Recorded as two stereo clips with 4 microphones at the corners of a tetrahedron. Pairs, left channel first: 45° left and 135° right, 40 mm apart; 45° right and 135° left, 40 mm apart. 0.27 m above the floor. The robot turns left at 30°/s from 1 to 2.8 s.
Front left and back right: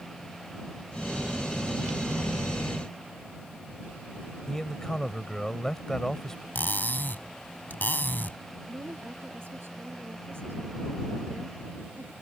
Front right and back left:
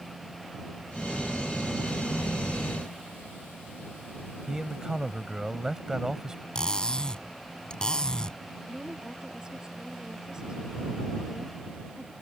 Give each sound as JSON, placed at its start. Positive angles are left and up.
{"t": 4.5, "sound": "a man speaking", "azimuth_deg": 100}
{"t": 6.5, "sound": "cutlery clinking", "azimuth_deg": 20}
{"t": 8.7, "sound": "a woman speaking", "azimuth_deg": -155}